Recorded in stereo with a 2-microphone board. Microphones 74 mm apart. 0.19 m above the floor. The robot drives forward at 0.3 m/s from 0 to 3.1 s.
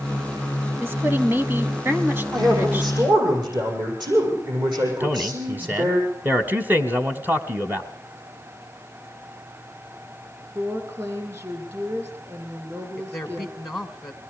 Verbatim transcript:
This pudding may be very much I like have little tradition. storerooms down there too, in which I put Tony, he seeds, said, berries, there are two things I want to talk to you about. Thor claims your dearest and your noblest If they're gift. beaten off at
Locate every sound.
0.8 s a woman speaking: 30° right (ahead or behind), 1.1 m; by 2.9 s 25° right (ahead or behind), 1.3 m
2.3 s a man speaking: 75° right (ahead or behind), 7.5 m
5.0 s a man speaking: 25° right (ahead or behind), 1.2 m
10.6 s a woman speaking: 45° right (ahead or behind), 5.5 m
13.0 s a woman speaking: centre (ahead or behind), 1.7 m